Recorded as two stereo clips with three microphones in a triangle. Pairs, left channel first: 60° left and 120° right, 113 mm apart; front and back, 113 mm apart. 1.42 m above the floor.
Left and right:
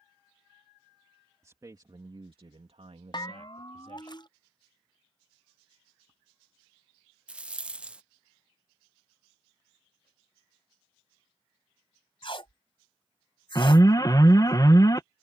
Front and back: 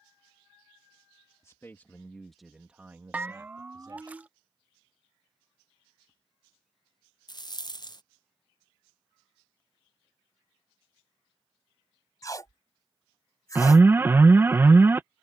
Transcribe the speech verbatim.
The spaceman used it in tying the sack of possession.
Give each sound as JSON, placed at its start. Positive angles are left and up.
{"t": 1.4, "sound": "a man speaking", "azimuth_deg": -60}
{"t": 3.1, "sound": "a bell", "azimuth_deg": 105}
{"t": 7.3, "sound": "a rattle", "azimuth_deg": -40}
{"t": 12.2, "sound": "tape being pulled", "azimuth_deg": 50}
{"t": 13.6, "sound": "an alarm", "azimuth_deg": 110}